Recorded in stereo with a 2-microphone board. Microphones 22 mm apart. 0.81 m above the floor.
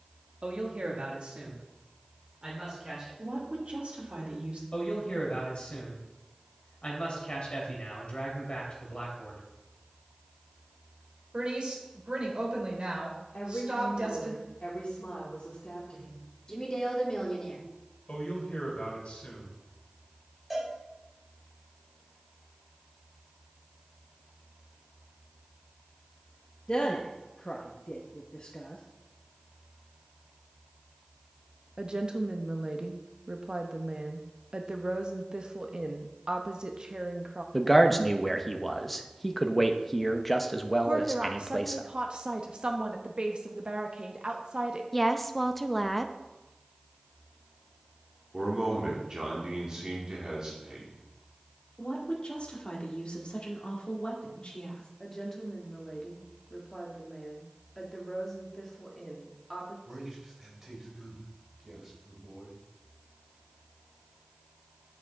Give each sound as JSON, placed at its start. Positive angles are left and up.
{"t": 0.4, "sound": "a man speaking", "side_deg": -50, "distance_m": 1.7}
{"t": 3.2, "sound": "a woman speaking", "side_deg": -65, "distance_m": 2.5}
{"t": 4.7, "sound": "a man speaking", "side_deg": 55, "distance_m": 3.5}
{"t": 11.3, "sound": "a woman speaking", "side_deg": -45, "distance_m": 2.5}
{"t": 13.3, "sound": "a woman speaking", "side_deg": 70, "distance_m": 2.0}
{"t": 16.5, "sound": "a woman speaking", "side_deg": 30, "distance_m": 2.5}
{"t": 18.1, "sound": "a man speaking", "side_deg": 70, "distance_m": 3.0}
{"t": 20.5, "sound": "a cowbell", "side_deg": 0, "distance_m": 3.5}
{"t": 26.7, "sound": "a woman speaking", "side_deg": 50, "distance_m": 0.9}
{"t": 31.8, "sound": "a woman speaking", "side_deg": -40, "distance_m": 0.7}
{"t": 37.5, "sound": "a man speaking", "side_deg": 5, "distance_m": 0.7}
{"t": 40.8, "sound": "a woman speaking", "side_deg": -50, "distance_m": 0.7}
{"t": 44.9, "sound": "a woman speaking", "side_deg": 5, "distance_m": 0.6}
{"t": 48.3, "sound": "a man speaking", "side_deg": -30, "distance_m": 2.0}
{"t": 51.8, "sound": "a woman speaking", "side_deg": 55, "distance_m": 1.9}
{"t": 55.0, "sound": "a woman speaking", "side_deg": 15, "distance_m": 1.9}
{"t": 59.9, "sound": "a man speaking", "side_deg": -10, "distance_m": 3.5}